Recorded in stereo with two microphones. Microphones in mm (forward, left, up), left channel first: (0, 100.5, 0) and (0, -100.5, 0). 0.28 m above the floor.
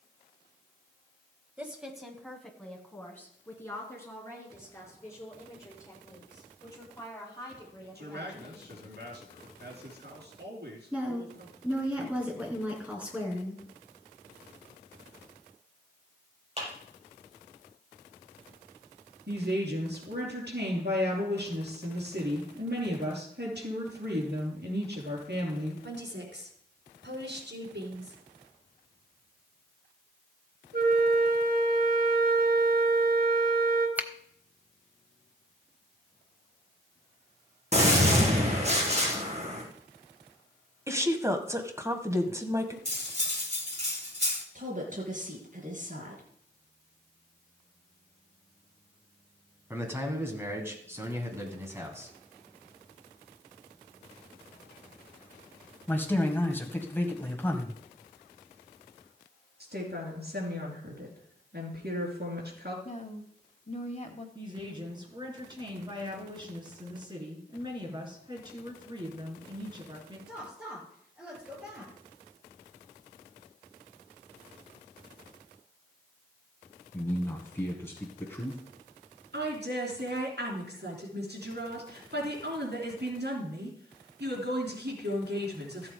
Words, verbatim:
This fits in perfectly, of course, with the author's already discussed visual imagery techniques, which require a high degree of Sir Magnus, as ambassador, has his house always... No, nor yet was it what you might call swearing. These agents were entertained by abolitionists in the city, and many of us had two or three of them in each of our family. twenty-six. Polish stewed beans. If she felt such confidence in my... Talbot took a seat at his side. From the time of his marriage, Sonia had lived in his house. My staring eyes are fixed vacantly upon him. Stepan Semyon heard it, and Peter Fomitch Kalk... No, nor yet what... These agents were entertained by abolitionists in the city, and many of us had two or three of them in each of our families. Stop, stop, and let's go back. You need not fear to speak the truth. I dare say I am excited, Mister Gerard, by the honour that has been done me. You are going to keep your engagement, of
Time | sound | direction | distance
1.6 | a woman speaking | 10° right (ahead or behind) | 1.7 m
8.0 | a man speaking | 60° right (ahead or behind) | 4 m
10.9 | a woman speaking | 5° right (ahead or behind) | 3.5 m
16.6 | a clap | 25° right (ahead or behind) | 5.5 m
19.3 | a woman speaking | 60° right (ahead or behind) | 5.5 m
25.8 | a woman speaking | 65° right (ahead or behind) | 3.5 m
30.7 | a flute | 50° right (ahead or behind) | 3.5 m
34.0 | a finger snap | 10° right (ahead or behind) | 0.8 m
37.7 | a gunshot | 35° right (ahead or behind) | 3.5 m
40.9 | a woman speaking | 15° right (ahead or behind) | 1.5 m
42.9 | cutlery clinking | 60° left (ahead or behind) | 1.8 m
44.5 | a woman speaking | 40° right (ahead or behind) | 4 m
49.7 | a man speaking | 15° right (ahead or behind) | 2.5 m
55.9 | a man speaking | 10° left (ahead or behind) | 2 m
59.6 | a woman speaking | 60° right (ahead or behind) | 4.5 m
62.9 | a woman speaking | 35° left (ahead or behind) | 1.6 m
64.3 | a woman speaking | 20° right (ahead or behind) | 3.5 m
70.3 | a woman speaking | 5° right (ahead or behind) | 6 m
76.9 | a man speaking | 15° left (ahead or behind) | 2 m
79.3 | a woman speaking | 60° right (ahead or behind) | 4 m